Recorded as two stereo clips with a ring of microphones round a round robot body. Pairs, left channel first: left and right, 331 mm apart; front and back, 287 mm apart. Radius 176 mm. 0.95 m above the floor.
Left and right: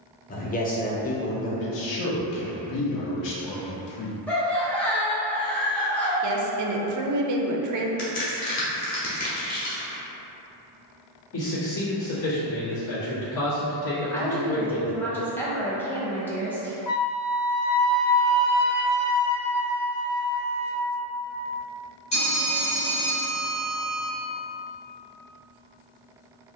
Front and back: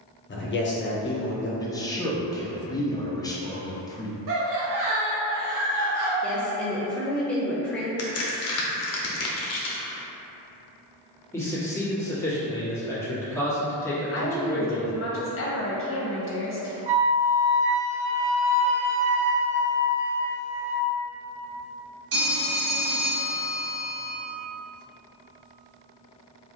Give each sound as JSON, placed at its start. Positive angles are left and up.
{"t": 0.3, "sound": "a man speaking", "azimuth_deg": 35, "distance_m": 0.9}
{"t": 1.6, "sound": "a man speaking", "azimuth_deg": 75, "distance_m": 0.9}
{"t": 4.3, "sound": "laughter", "azimuth_deg": 175, "distance_m": 1.5}
{"t": 6.2, "sound": "a woman speaking", "azimuth_deg": -85, "distance_m": 0.6}
{"t": 8.0, "sound": "a crack", "azimuth_deg": 25, "distance_m": 0.7}
{"t": 11.3, "sound": "a man speaking", "azimuth_deg": 80, "distance_m": 1.7}
{"t": 14.1, "sound": "a woman speaking", "azimuth_deg": 10, "distance_m": 0.9}
{"t": 16.9, "sound": "a flute", "azimuth_deg": 110, "distance_m": 0.9}
{"t": 22.1, "sound": "a phone ringing", "azimuth_deg": 160, "distance_m": 1.5}